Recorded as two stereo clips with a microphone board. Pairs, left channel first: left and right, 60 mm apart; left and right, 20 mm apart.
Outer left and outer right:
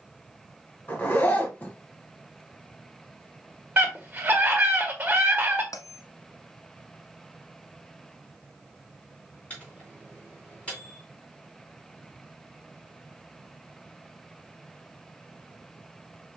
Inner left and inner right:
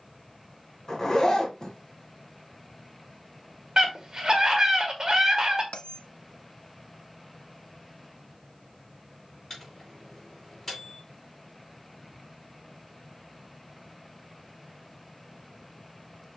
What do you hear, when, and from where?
0.9 s a zipper: 35° left (ahead or behind), 1.2 m
3.8 s a scream: 20° right (ahead or behind), 1.6 m
5.7 s a bell: 70° left (ahead or behind), 0.7 m
9.5 s a microwave: 20° left (ahead or behind), 3.5 m